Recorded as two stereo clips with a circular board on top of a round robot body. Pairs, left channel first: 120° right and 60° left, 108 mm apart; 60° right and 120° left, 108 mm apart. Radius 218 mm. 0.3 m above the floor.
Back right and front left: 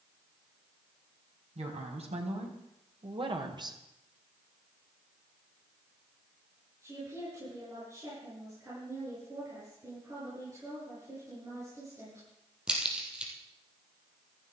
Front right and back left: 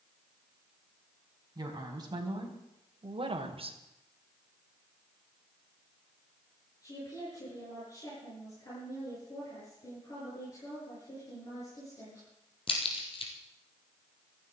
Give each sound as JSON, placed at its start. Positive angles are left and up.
{"t": 1.6, "sound": "a woman speaking", "azimuth_deg": 65, "distance_m": 4.5}
{"t": 6.8, "sound": "a woman speaking", "azimuth_deg": 0, "distance_m": 8.5}
{"t": 12.7, "sound": "a crack", "azimuth_deg": -20, "distance_m": 3.0}